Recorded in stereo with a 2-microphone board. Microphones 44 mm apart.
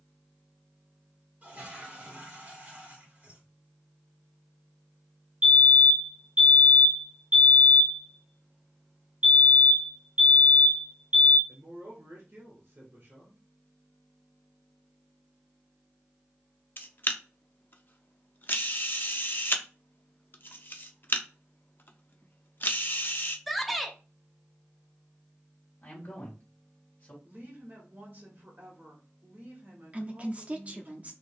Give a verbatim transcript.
And moreover, it gills, said Beauchamp. Stop it! I am going. So leave him at once and forever. Leave him and, and the constituents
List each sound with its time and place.
1.4 s a toilet flushing: 35° right (ahead or behind), 2.5 m
5.4 s a fire alarm: 25° right (ahead or behind), 1.8 m
11.5 s a man speaking: 60° right (ahead or behind), 1.9 m
16.8 s a camera shutter: 45° left (ahead or behind), 0.5 m
23.5 s a shout: centre (ahead or behind), 0.7 m
25.8 s a man speaking: 45° left (ahead or behind), 2.5 m
27.2 s a woman speaking: 45° right (ahead or behind), 2 m
29.9 s a woman speaking: 30° right (ahead or behind), 0.7 m